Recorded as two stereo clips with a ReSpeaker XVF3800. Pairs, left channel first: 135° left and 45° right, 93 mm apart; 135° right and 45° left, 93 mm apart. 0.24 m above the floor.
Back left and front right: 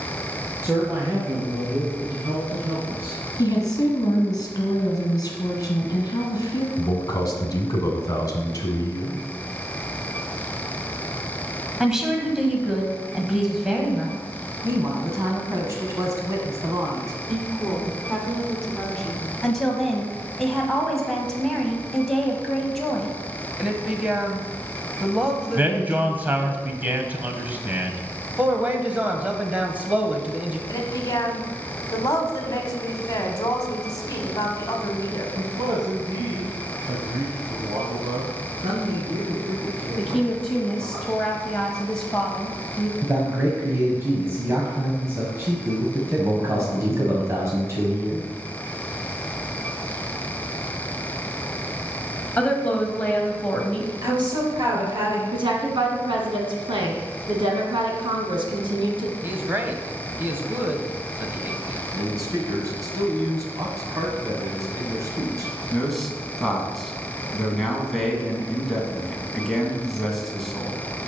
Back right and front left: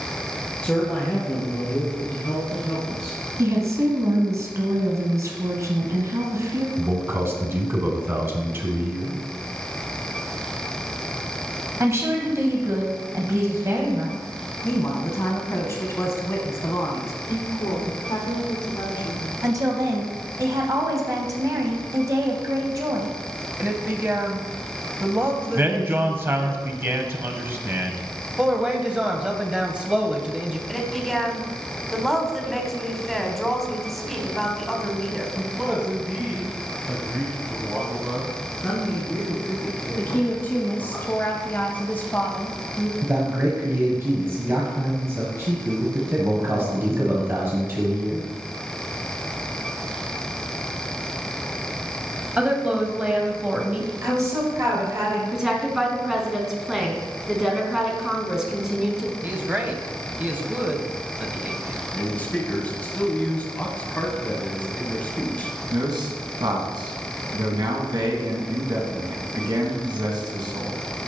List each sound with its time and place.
0.6 s a man speaking: 70° right, 1.8 m; by 3.2 s 105° right, 3.5 m
3.4 s a woman speaking: 95° left, 1.9 m
6.8 s a man speaking: 100° left, 1.6 m
11.8 s a woman speaking: 35° left, 1.3 m
14.6 s a woman speaking: 85° right, 1.4 m
17.3 s a woman speaking: 140° right, 2 m
19.4 s a woman speaking: 50° left, 1.2 m
23.6 s a woman speaking: 20° left, 1.0 m
25.6 s a man speaking: 5° left, 1.0 m
28.4 s a man speaking: 10° right, 1.0 m
30.7 s a woman speaking: 135° left, 1.3 m
35.4 s a man speaking: 30° right, 1.4 m
38.6 s a man speaking: 65° right, 2.5 m
40.0 s a woman speaking: 155° right, 1.2 m
43.0 s a man speaking: straight ahead, 1.3 m
46.2 s a man speaking: 5° right, 1.5 m
52.4 s a woman speaking: 90° left, 1.4 m
54.0 s a woman speaking: 10° right, 4 m
55.3 s a woman speaking: 40° right, 1.8 m
59.2 s a man speaking: 5° right, 1.2 m
61.9 s a man speaking: 65° right, 1.6 m
65.7 s a man speaking: 50° left, 1.9 m